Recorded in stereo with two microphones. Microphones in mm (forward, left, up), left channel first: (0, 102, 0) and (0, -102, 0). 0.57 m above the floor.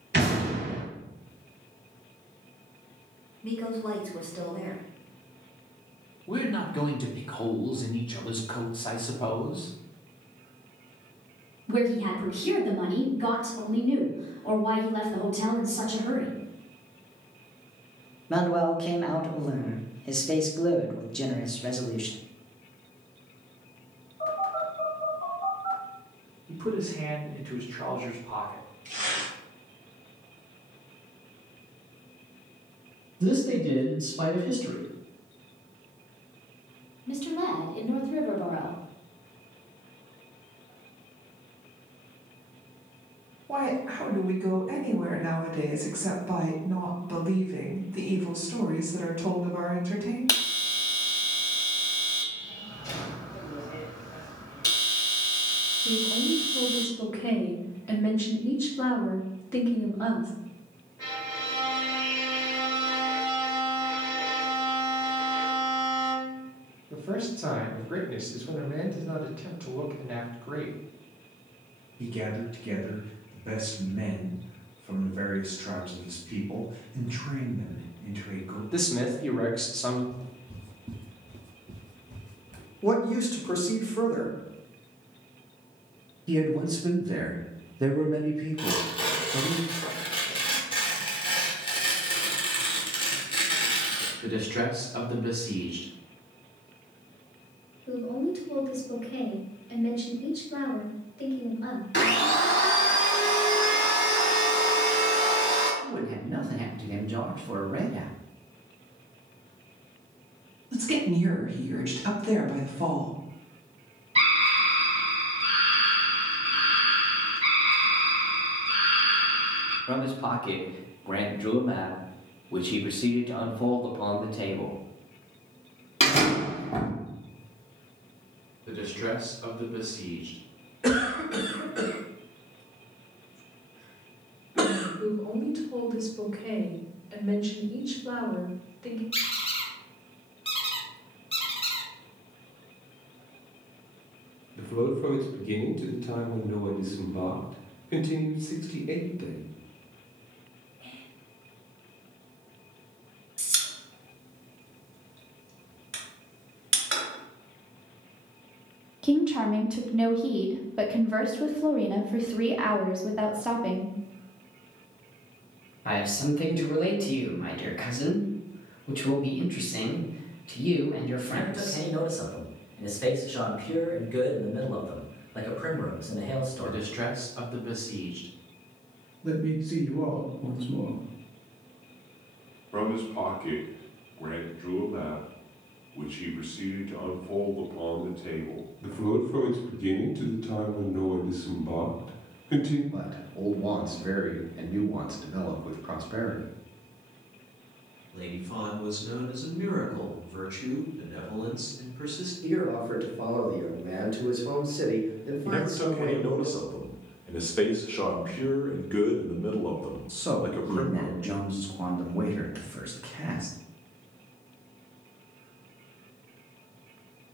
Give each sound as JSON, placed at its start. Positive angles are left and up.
{"t": 0.1, "sound": "an explosion", "side_deg": -60, "distance_m": 1.2}
{"t": 3.4, "sound": "a woman speaking", "side_deg": 10, "distance_m": 1.1}
{"t": 6.3, "sound": "a man speaking", "side_deg": 25, "distance_m": 0.7}
{"t": 11.7, "sound": "a woman speaking", "side_deg": 35, "distance_m": 1.8}
{"t": 18.3, "sound": "a man speaking", "side_deg": 5, "distance_m": 0.7}
{"t": 24.2, "sound": "a phone buzzing", "side_deg": 50, "distance_m": 1.4}
{"t": 26.5, "sound": "a man speaking", "side_deg": -20, "distance_m": 1.4}
{"t": 28.9, "sound": "tearing paper", "side_deg": -35, "distance_m": 0.9}
{"t": 33.2, "sound": "a man speaking", "side_deg": -40, "distance_m": 1.3}
{"t": 37.1, "sound": "a woman speaking", "side_deg": 35, "distance_m": 0.8}
{"t": 43.5, "sound": "a woman speaking", "side_deg": -10, "distance_m": 1.0}
{"t": 50.3, "sound": "a bell", "side_deg": 15, "distance_m": 0.5}
{"t": 55.9, "sound": "a woman speaking", "side_deg": 10, "distance_m": 0.9}
{"t": 61.0, "sound": "a violin", "side_deg": 20, "distance_m": 1.1}
{"t": 66.9, "sound": "a man speaking", "side_deg": -5, "distance_m": 1.1}
{"t": 72.0, "sound": "a man speaking", "side_deg": -25, "distance_m": 0.8}
{"t": 78.7, "sound": "a man speaking", "side_deg": 5, "distance_m": 0.7}
{"t": 80.1, "sound": "footsteps", "side_deg": 0, "distance_m": 1.0}
{"t": 82.8, "sound": "a woman speaking", "side_deg": 15, "distance_m": 1.0}
{"t": 86.3, "sound": "a man speaking", "side_deg": -20, "distance_m": 0.6}
{"t": 88.6, "sound": "tearing paper", "side_deg": 25, "distance_m": 0.7}
{"t": 94.2, "sound": "a man speaking", "side_deg": -50, "distance_m": 0.9}
{"t": 97.9, "sound": "a woman speaking", "side_deg": 55, "distance_m": 1.6}
{"t": 101.9, "sound": "a blender", "side_deg": 65, "distance_m": 1.1}
{"t": 105.8, "sound": "a man speaking", "side_deg": -20, "distance_m": 0.9}
{"t": 110.7, "sound": "a woman speaking", "side_deg": -30, "distance_m": 1.3}
{"t": 114.2, "sound": "a scream", "side_deg": -30, "distance_m": 1.3}
{"t": 119.9, "sound": "a man speaking", "side_deg": 25, "distance_m": 0.7}
{"t": 126.0, "sound": "a door slam", "side_deg": 30, "distance_m": 1.0}
{"t": 128.7, "sound": "a man speaking", "side_deg": -60, "distance_m": 1.7}
{"t": 130.8, "sound": "a cough", "side_deg": 0, "distance_m": 1.5}
{"t": 135.0, "sound": "a woman speaking", "side_deg": 0, "distance_m": 1.8}
{"t": 139.1, "sound": "a squeak", "side_deg": 30, "distance_m": 0.5}
{"t": 144.6, "sound": "a man speaking", "side_deg": 40, "distance_m": 1.0}
{"t": 150.8, "sound": "whispering", "side_deg": 45, "distance_m": 1.6}
{"t": 153.4, "sound": "a pop", "side_deg": -80, "distance_m": 0.9}
{"t": 159.0, "sound": "a woman speaking", "side_deg": -5, "distance_m": 0.6}
{"t": 165.8, "sound": "a man speaking", "side_deg": 45, "distance_m": 1.0}
{"t": 171.3, "sound": "a man speaking", "side_deg": 10, "distance_m": 1.9}
{"t": 176.6, "sound": "a man speaking", "side_deg": -15, "distance_m": 1.2}
{"t": 179.2, "sound": "a man speaking", "side_deg": 0, "distance_m": 0.8}
{"t": 182.7, "sound": "a man speaking", "side_deg": 25, "distance_m": 1.2}
{"t": 188.8, "sound": "a man speaking", "side_deg": 20, "distance_m": 1.3}
{"t": 192.9, "sound": "a man speaking", "side_deg": -20, "distance_m": 0.7}
{"t": 198.1, "sound": "a man speaking", "side_deg": -55, "distance_m": 1.8}
{"t": 202.4, "sound": "a man speaking", "side_deg": -45, "distance_m": 1.0}
{"t": 205.4, "sound": "a man speaking", "side_deg": 10, "distance_m": 0.8}
{"t": 210.1, "sound": "a man speaking", "side_deg": -10, "distance_m": 0.6}